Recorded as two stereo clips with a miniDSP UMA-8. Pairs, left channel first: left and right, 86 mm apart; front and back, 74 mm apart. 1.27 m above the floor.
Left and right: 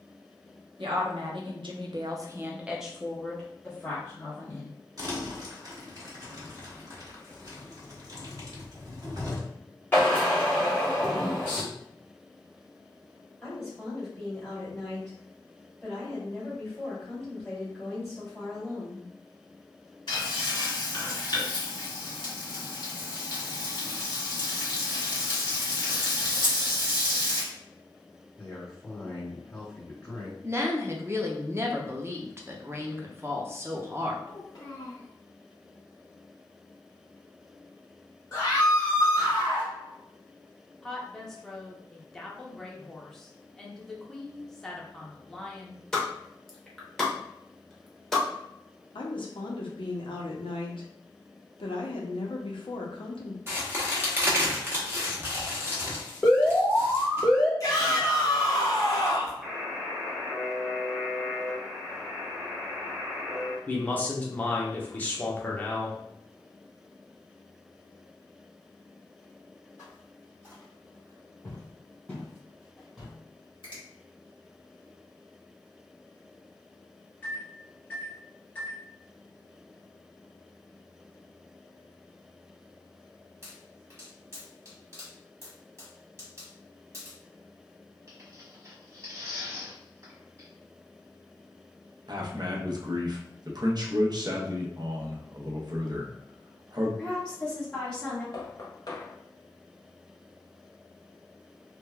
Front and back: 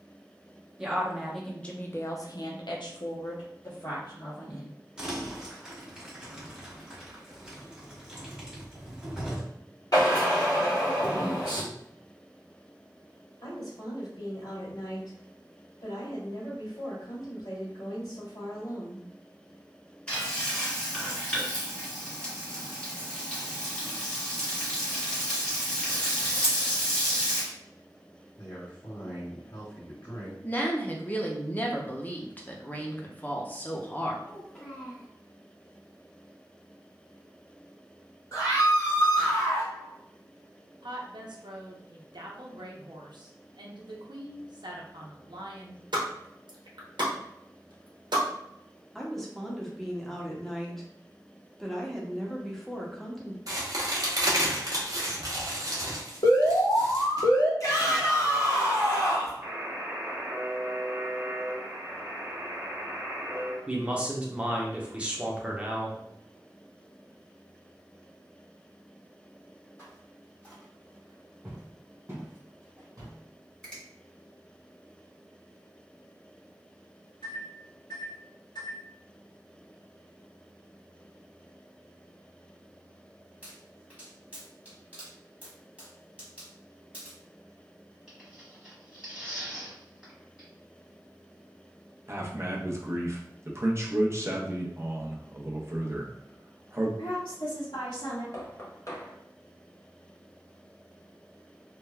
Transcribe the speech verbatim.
The automatic in Jimmy Dale's hand edged forward the fraction of an inch. I was fond of being out at night, but I had never before contemplated going so far alone. They are fine, healthy to drink. Nan had really never believed that rain could fall so hard. Hot Bess rode a dappled gray horse, and the queen sat upon a lion. I was fond of being out at night, but I had never before contemplated. We mustn't mind if we swamp her now. Half mad with grief, the prince rode sadly on a little further. Her Perhaps this is by summon.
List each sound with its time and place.
0.8 s a woman speaking: 100° right, 1.0 m; by 4.7 s 30° left, 1.6 m
5.0 s crumpling: 105° right, 1.5 m
9.9 s a drill: 25° left, 1.4 m
13.4 s a woman speaking: 25° left, 1.7 m
20.1 s frying: 70° left, 1.9 m
26.4 s keys jangling: 80° left, 1.4 m
28.4 s a man speaking: 20° left, 1.8 m
30.4 s a woman speaking: 55° right, 0.5 m
34.3 s a child speaking: 50° left, 1.3 m
38.3 s a scream: 40° left, 1.4 m
40.8 s a woman speaking: 175° left, 0.7 m
45.9 s a pop: 175° left, 0.8 m
49.0 s a woman speaking: 85° left, 0.7 m
53.5 s a crack: 150° right, 0.8 m
56.2 s an alarm: 5° left, 1.0 m
57.6 s a shout: 45° left, 1.1 m
59.4 s a buzzer: 150° right, 0.8 m
63.7 s a man speaking: 130° left, 0.6 m
69.8 s footsteps: 50° left, 1.9 m; by 73.2 s 170° right, 1.8 m
73.6 s a finger snap: 80° left, 1.5 m
77.2 s a microwave: 20° left, 1.2 m
83.4 s a pop: 120° right, 1.4 m
88.1 s tearing paper: 105° right, 1.4 m
92.1 s a man speaking: 125° right, 0.6 m
97.0 s a woman speaking: 10° left, 1.5 m
98.3 s knocking: 45° left, 0.7 m